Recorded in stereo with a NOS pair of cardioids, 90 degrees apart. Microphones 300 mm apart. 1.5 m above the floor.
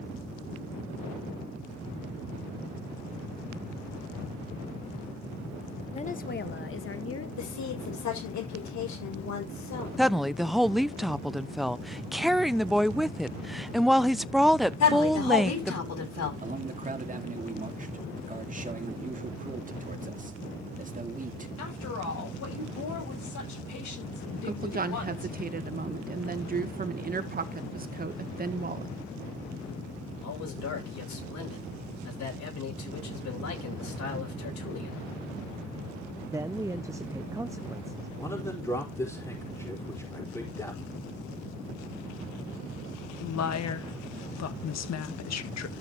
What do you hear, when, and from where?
5.9 s a woman speaking: 20° left, 1.2 m; by 7.3 s 50° left, 2 m
7.4 s a woman speaking: 65° left, 6.5 m
10.0 s a woman speaking: straight ahead, 0.5 m
14.8 s a woman speaking: 60° left, 8 m
16.4 s a man speaking: 25° right, 2.5 m
21.6 s a woman speaking: 70° left, 8 m
24.4 s a woman speaking: 30° right, 1.7 m
30.2 s a man speaking: 65° left, 8 m
36.3 s a man speaking: 10° right, 0.6 m
38.2 s a man speaking: 10° left, 4 m
43.2 s a woman speaking: 60° left, 1.9 m